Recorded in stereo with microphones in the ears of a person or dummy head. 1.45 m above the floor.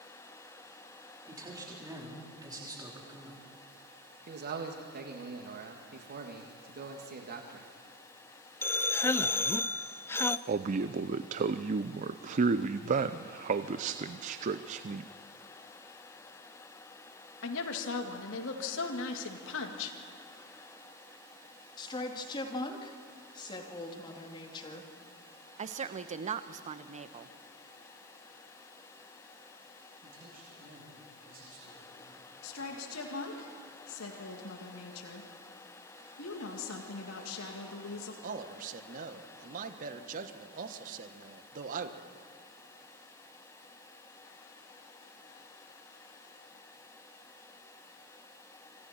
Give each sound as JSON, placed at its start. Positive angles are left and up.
{"t": 1.3, "sound": "a man speaking", "side_deg": -20, "distance_m": 4.0}
{"t": 4.3, "sound": "a man speaking", "side_deg": -55, "distance_m": 1.9}
{"t": 8.6, "sound": "a man speaking", "side_deg": 15, "distance_m": 0.6}
{"t": 10.5, "sound": "a man speaking", "side_deg": -40, "distance_m": 0.6}
{"t": 17.4, "sound": "a woman speaking", "side_deg": 75, "distance_m": 2.0}
{"t": 21.8, "sound": "a woman speaking", "side_deg": 30, "distance_m": 2.5}
{"t": 25.6, "sound": "a woman speaking", "side_deg": -40, "distance_m": 0.8}
{"t": 30.0, "sound": "a man speaking", "side_deg": -45, "distance_m": 8.5}
{"t": 32.4, "sound": "a woman speaking", "side_deg": 85, "distance_m": 2.0}
{"t": 38.2, "sound": "a man speaking", "side_deg": -45, "distance_m": 1.4}